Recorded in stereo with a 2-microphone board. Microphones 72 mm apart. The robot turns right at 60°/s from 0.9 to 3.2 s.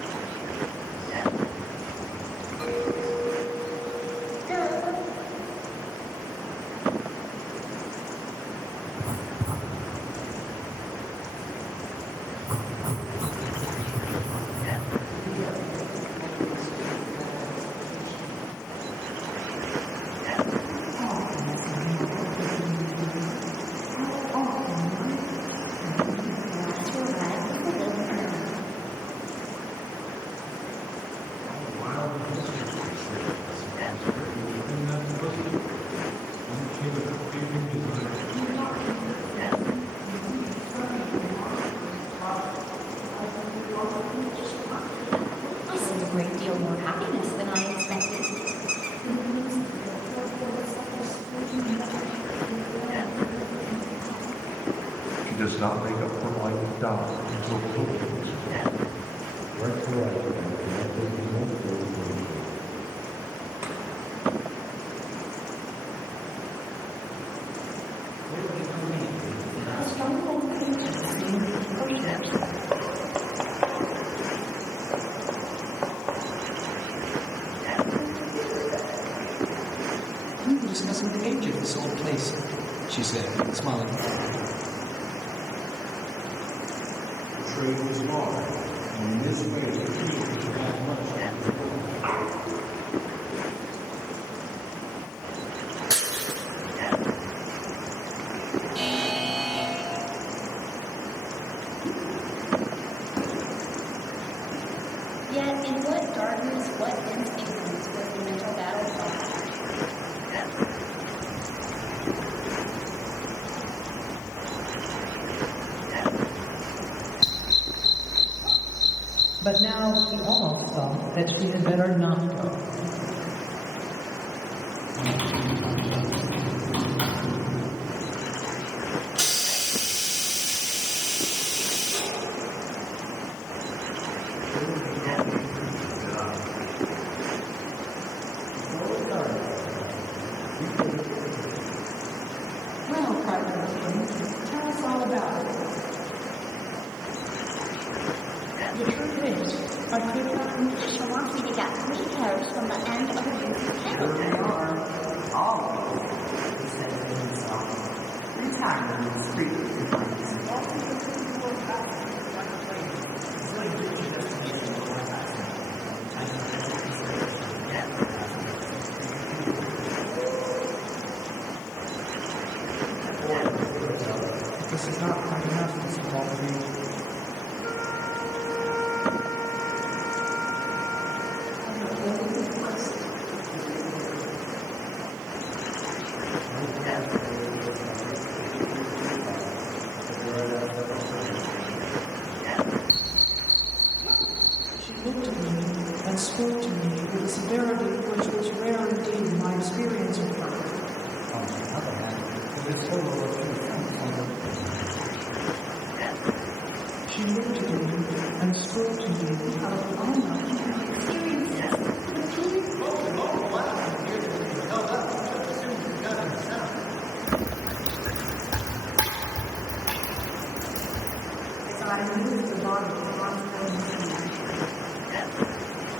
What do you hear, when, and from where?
2.6 s a clink: straight behind, 2 m; by 4.4 s 145° right, 2 m
4.5 s a child speaking: 20° left (ahead or behind), 0.8 m
8.9 s writing: 60° right (ahead or behind), 1.1 m
15.1 s a woman speaking: 50° left (ahead or behind), 2 m
20.6 s a woman speaking: 30° right (ahead or behind), 2.5 m
26.5 s a woman speaking: 15° left (ahead or behind), 1.4 m
31.5 s a man speaking: 15° right (ahead or behind), 2.5 m
38.2 s a woman speaking: 50° left (ahead or behind), 2.5 m
44.1 s a woman speaking: 10° right (ahead or behind), 3.5 m
45.7 s a woman speaking: 5° right (ahead or behind), 1.0 m
47.5 s a squeak: 15° right (ahead or behind), 0.6 m
49.0 s a woman speaking: 55° left (ahead or behind), 2.5 m
55.3 s a man speaking: 30° left (ahead or behind), 1.0 m
59.6 s a man speaking: 50° right (ahead or behind), 3 m
63.6 s chopping: 35° right (ahead or behind), 1.4 m
68.3 s a man speaking: 25° right (ahead or behind), 2.5 m
69.8 s a woman speaking: 25° right (ahead or behind), 1.7 m
72.4 s knocking: 15° right (ahead or behind), 0.7 m
78.0 s a giggle: 50° left (ahead or behind), 2.5 m
80.4 s a man speaking: 5° right (ahead or behind), 1.4 m
84.0 s a gunshot: 45° left (ahead or behind), 3.5 m
87.4 s a man speaking: 50° left (ahead or behind), 2 m
92.0 s a clunk: 30° right (ahead or behind), 0.9 m
95.9 s breaking glass: 55° right (ahead or behind), 3 m
98.8 s a buzzer: 5° left (ahead or behind), 1.0 m
101.8 s a pop: 55° left (ahead or behind), 2.0 m
105.3 s a woman speaking: 10° left (ahead or behind), 1.2 m
111.2 s ticking: 15° left (ahead or behind), 2.0 m
117.2 s a dog barking: 60° right (ahead or behind), 0.6 m
119.4 s a woman speaking: 20° left (ahead or behind), 0.9 m
125.0 s typing on a keyboard: 20° right (ahead or behind), 1.3 m
129.2 s a hiss: centre (ahead or behind), 2 m
134.5 s a man speaking: 40° left (ahead or behind), 2.5 m
138.6 s a man speaking: 35° left (ahead or behind), 2 m
142.9 s a woman speaking: 5° right (ahead or behind), 1.8 m
148.7 s a woman speaking: 15° right (ahead or behind), 1.4 m
150.6 s a woman speaking: 15° left (ahead or behind), 1.1 m
153.8 s a woman speaking: 35° left (ahead or behind), 1.9 m
160.5 s a man speaking: 25° right (ahead or behind), 1.1 m
163.4 s a man speaking: 40° right (ahead or behind), 2 m
170.0 s a bird: 80° left, 2.0 m
172.9 s a man speaking: 50° left (ahead or behind), 2.5 m
174.6 s a woman speaking: 5° left (ahead or behind), 1.0 m
177.6 s a flute: 35° left (ahead or behind), 0.6 m
181.6 s a woman speaking: 65° left (ahead or behind), 2.5 m
186.5 s a man speaking: 30° left (ahead or behind), 1.8 m
192.9 s a dog barking: 25° left (ahead or behind), 1.6 m
194.8 s a woman speaking: 5° left (ahead or behind), 1.3 m
201.3 s a man speaking: 35° right (ahead or behind), 1.2 m
204.4 s a splash: 20° left (ahead or behind), 1.2 m
207.1 s a woman speaking: 15° left (ahead or behind), 1.5 m
209.5 s a woman speaking: 10° left (ahead or behind), 1.4 m
212.7 s a man speaking: 10° right (ahead or behind), 1.8 m
217.3 s typing on a keyboard: 60° right (ahead or behind), 1.9 m
221.7 s a woman speaking: 40° left (ahead or behind), 1.6 m